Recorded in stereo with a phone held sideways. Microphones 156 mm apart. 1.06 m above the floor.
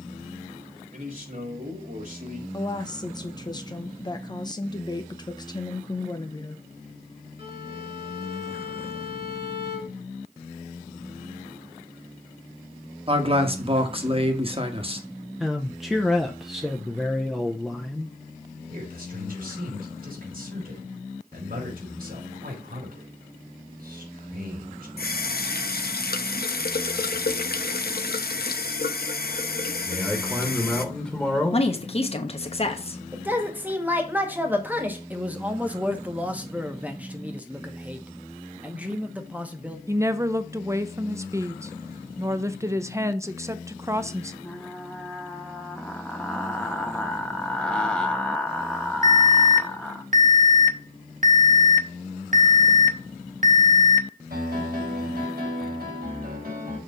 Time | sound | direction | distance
0.9 | a man speaking | 60° right (ahead or behind) | 3.5 m
2.5 | a woman speaking | 25° left (ahead or behind) | 0.8 m
7.4 | a violin | 35° right (ahead or behind) | 2.5 m
13.1 | a man speaking | 40° right (ahead or behind) | 1.1 m
15.4 | a man speaking | centre (ahead or behind) | 0.6 m
18.7 | a man speaking | 70° right (ahead or behind) | 4 m
25.0 | a running tap | 80° left | 0.6 m
29.9 | a man speaking | 5° left (ahead or behind) | 1.2 m
31.5 | a woman speaking | 40° left (ahead or behind) | 1.1 m
33.1 | a woman speaking | 15° right (ahead or behind) | 1.4 m
35.1 | a man speaking | 10° right (ahead or behind) | 0.9 m
39.9 | a woman speaking | 20° right (ahead or behind) | 0.6 m
44.4 | frying | 5° left (ahead or behind) | 1.0 m
49.0 | an alarm | 60° right (ahead or behind) | 0.7 m
54.3 | a piano | 75° right (ahead or behind) | 3.5 m